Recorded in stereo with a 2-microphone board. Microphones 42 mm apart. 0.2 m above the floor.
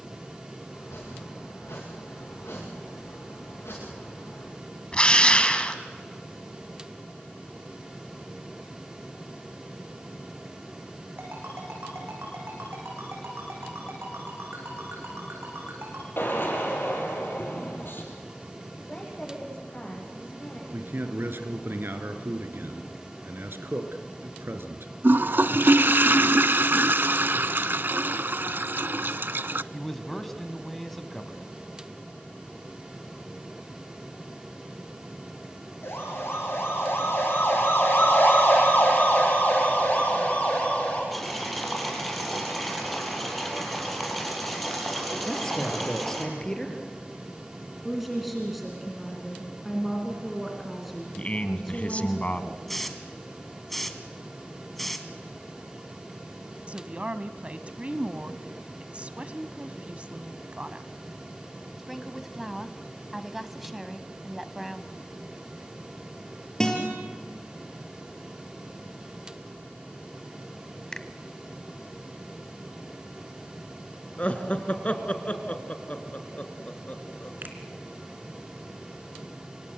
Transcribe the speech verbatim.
We can't risk opening out our food again, and as cook at present, he was versed in the ways of government. That's how it goes, then, Peter. Bouger Sue, said Commander. I marvel for what cause you. He aimed the hissing bottle. So the army played three more, and sweating profusely, got out. Sprinkle with flour, add a glass of sherry, and let brown.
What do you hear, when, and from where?
0.7 s chopping: 75° left (ahead or behind), 9.5 m
4.9 s a drill: 25° left (ahead or behind), 1.5 m
11.2 s a ringtone: 85° right, 9 m
16.2 s a drill: 60° left (ahead or behind), 5.5 m
18.8 s a woman speaking: 25° left (ahead or behind), 8 m
20.7 s a man speaking: 65° right (ahead or behind), 2.5 m
25.0 s a toilet flushing: 60° right (ahead or behind), 0.6 m
29.7 s a man speaking: 5° left (ahead or behind), 1.3 m
35.8 s a siren: 75° left (ahead or behind), 9 m; by 41.0 s 30° left (ahead or behind), 7.5 m
41.1 s boiling: 5° left (ahead or behind), 5 m
45.2 s a man speaking: 15° left (ahead or behind), 5 m
47.8 s a woman speaking: centre (ahead or behind), 2.5 m
51.2 s a man speaking: 35° left (ahead or behind), 1.6 m
52.7 s a hiss: 5° left (ahead or behind), 1.7 m
56.7 s a woman speaking: 30° right (ahead or behind), 1.1 m
61.8 s a woman speaking: 5° right (ahead or behind), 1.1 m
66.6 s a guitar: 15° left (ahead or behind), 4 m
70.9 s a finger snap: 15° left (ahead or behind), 1.1 m
74.2 s laughter: 35° left (ahead or behind), 2 m
77.4 s a finger snap: 50° right (ahead or behind), 2.5 m